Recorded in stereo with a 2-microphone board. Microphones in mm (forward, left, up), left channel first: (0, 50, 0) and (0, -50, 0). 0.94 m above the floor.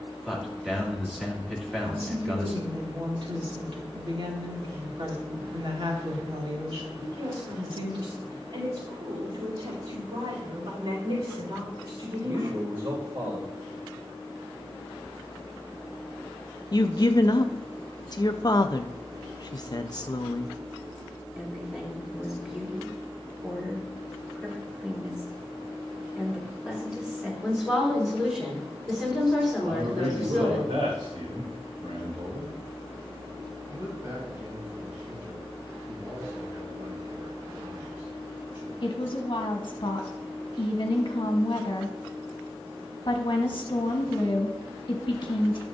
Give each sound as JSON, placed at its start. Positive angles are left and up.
{"t": 0.2, "sound": "a man speaking", "side_deg": 0, "distance_m": 1.9}
{"t": 1.8, "sound": "a woman speaking", "side_deg": -55, "distance_m": 2.0}
{"t": 7.0, "sound": "a woman speaking", "side_deg": -60, "distance_m": 4.5}
{"t": 12.2, "sound": "a man speaking", "side_deg": -40, "distance_m": 3.0}
{"t": 16.7, "sound": "a woman speaking", "side_deg": 45, "distance_m": 0.6}
{"t": 21.4, "sound": "a woman speaking", "side_deg": -5, "distance_m": 2.0}
{"t": 27.4, "sound": "a woman speaking", "side_deg": -5, "distance_m": 3.5}
{"t": 29.6, "sound": "a man speaking", "side_deg": -75, "distance_m": 3.0}
{"t": 33.7, "sound": "a man speaking", "side_deg": -30, "distance_m": 4.5}
{"t": 38.8, "sound": "a woman speaking", "side_deg": 55, "distance_m": 1.1}